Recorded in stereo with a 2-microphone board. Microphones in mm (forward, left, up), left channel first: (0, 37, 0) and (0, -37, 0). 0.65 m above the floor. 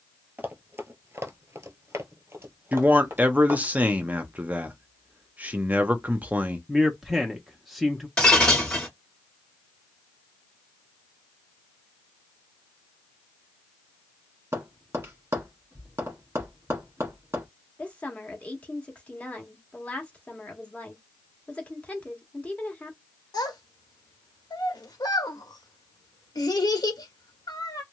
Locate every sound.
0.4 s running footsteps: 25° right (ahead or behind), 0.9 m; by 3.6 s 30° right (ahead or behind), 1.5 m
2.7 s a man speaking: 20° right (ahead or behind), 0.6 m
6.7 s a man speaking: centre (ahead or behind), 0.5 m
8.2 s breaking glass: 15° left (ahead or behind), 1.4 m
14.5 s tapping: 35° right (ahead or behind), 1.3 m
17.8 s a woman speaking: 20° left (ahead or behind), 1.1 m
23.3 s a child speaking: 65° left (ahead or behind), 1.2 m